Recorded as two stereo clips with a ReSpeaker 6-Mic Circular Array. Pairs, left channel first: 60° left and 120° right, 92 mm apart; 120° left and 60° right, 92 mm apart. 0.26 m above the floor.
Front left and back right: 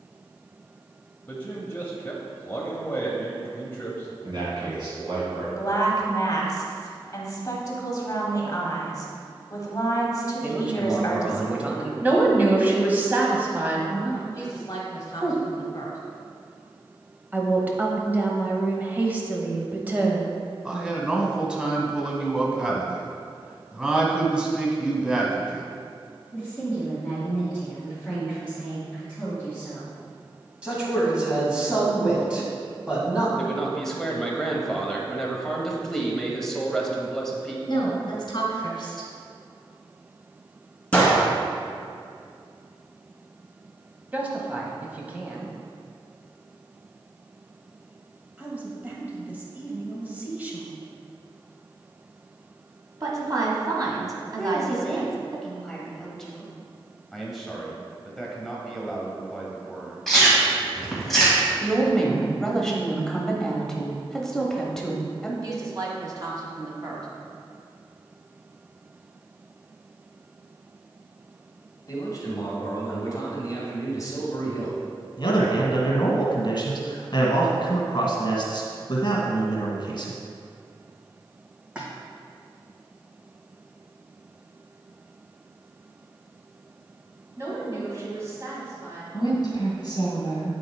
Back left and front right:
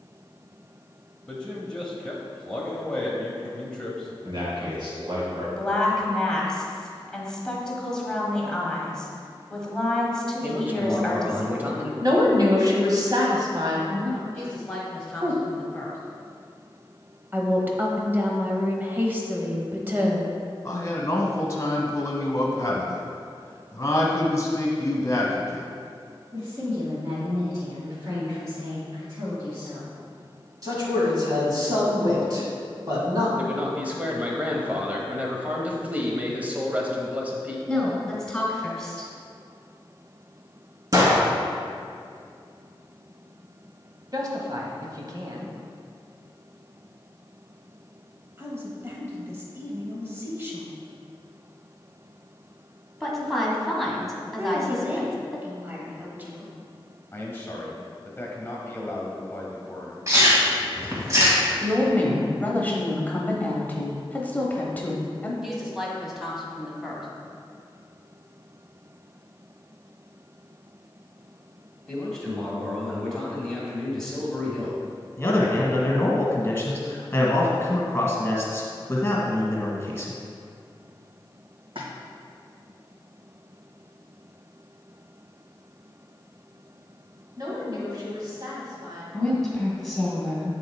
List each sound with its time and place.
1.3 s a man speaking: 60° left, 0.9 m
4.2 s a man speaking: 90° right, 2.5 m
5.6 s a woman speaking: 45° left, 1.4 m
10.4 s a man speaking: 75° right, 0.9 m
12.0 s a woman speaking: 55° right, 1.3 m
14.3 s a woman speaking: 65° left, 1.5 m
17.3 s a woman speaking: 85° right, 1.0 m
20.6 s a man speaking: 160° left, 1.4 m
26.3 s a woman speaking: 15° right, 2 m
30.6 s a man speaking: 45° right, 2 m
33.4 s a man speaking: 15° right, 0.9 m
37.7 s a woman speaking: 35° left, 2 m
40.9 s a gunshot: 10° right, 1.8 m
44.1 s a man speaking: 55° right, 1.1 m
48.4 s a man speaking: 70° right, 1.3 m
53.0 s a woman speaking: 150° right, 1.6 m
54.4 s a woman speaking: 15° right, 1.2 m
57.1 s a man speaking: 150° left, 1.5 m
60.1 s chewing: 25° right, 2 m
61.6 s a woman speaking: 135° left, 1.0 m
65.4 s a woman speaking: 145° right, 1.4 m
71.9 s a man speaking: 40° left, 2.0 m
75.2 s a man speaking: 60° left, 1.6 m
81.8 s a splash: 40° right, 2 m
87.4 s a woman speaking: 75° right, 2.0 m
89.1 s a woman speaking: 35° left, 2.5 m